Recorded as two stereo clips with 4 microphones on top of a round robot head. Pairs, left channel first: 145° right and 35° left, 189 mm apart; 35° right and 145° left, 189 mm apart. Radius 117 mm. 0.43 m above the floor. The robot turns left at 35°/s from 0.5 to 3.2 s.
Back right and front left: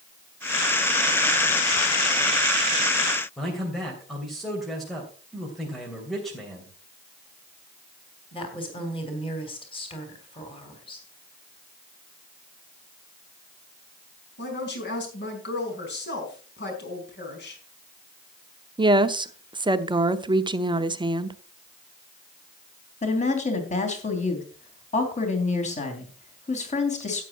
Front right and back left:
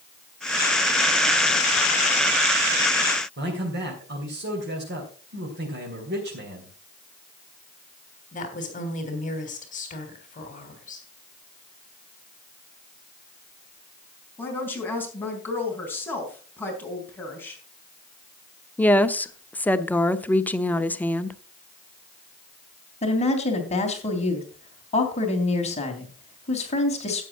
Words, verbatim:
When I come back, I'll be so dressed up, you will think I am a rich man. That was only the merest start for ours. Why don't you ask my girl herself? Piped old Parrish. Yes, said Garth, reaching out his hand. But imagine a bashful youth, awkward and nearsighted, whose friends dis-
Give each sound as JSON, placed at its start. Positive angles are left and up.
{"t": 3.4, "sound": "a man speaking", "azimuth_deg": 125, "distance_m": 3.0}
{"t": 8.3, "sound": "a woman speaking", "azimuth_deg": -80, "distance_m": 3.5}
{"t": 14.4, "sound": "a woman speaking", "azimuth_deg": -115, "distance_m": 4.5}
{"t": 18.8, "sound": "a woman speaking", "azimuth_deg": 35, "distance_m": 0.9}
{"t": 23.0, "sound": "a woman speaking", "azimuth_deg": -90, "distance_m": 3.0}